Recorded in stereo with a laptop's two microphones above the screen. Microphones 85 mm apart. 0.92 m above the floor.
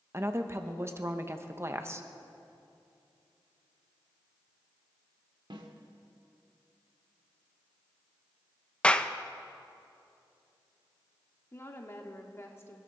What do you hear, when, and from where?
0.1 s a woman speaking: 30° right (ahead or behind), 0.9 m
5.5 s a snare drum: 70° right (ahead or behind), 1.4 m
8.8 s a clap: 15° left (ahead or behind), 0.7 m
11.5 s a woman speaking: 30° left (ahead or behind), 2.0 m